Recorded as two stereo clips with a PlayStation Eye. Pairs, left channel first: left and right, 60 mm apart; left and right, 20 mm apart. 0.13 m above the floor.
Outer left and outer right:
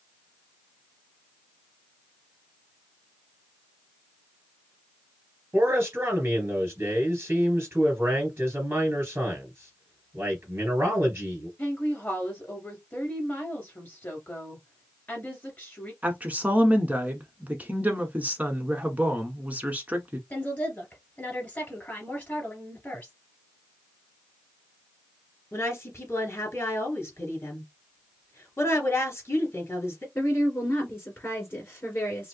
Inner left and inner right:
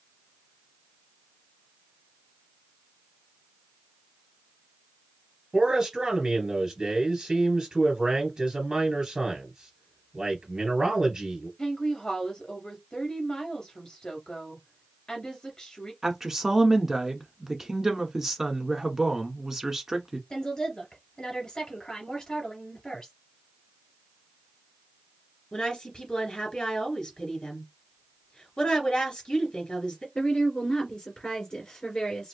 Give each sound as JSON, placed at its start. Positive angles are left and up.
{"t": 5.5, "sound": "a man speaking", "side_deg": -40, "distance_m": 2.5}
{"t": 11.6, "sound": "a woman speaking", "side_deg": 30, "distance_m": 2.5}
{"t": 16.0, "sound": "a woman speaking", "side_deg": -25, "distance_m": 1.1}
{"t": 20.3, "sound": "a woman speaking", "side_deg": 30, "distance_m": 2.5}
{"t": 25.5, "sound": "a woman speaking", "side_deg": 45, "distance_m": 2.5}
{"t": 30.1, "sound": "a woman speaking", "side_deg": 40, "distance_m": 2.0}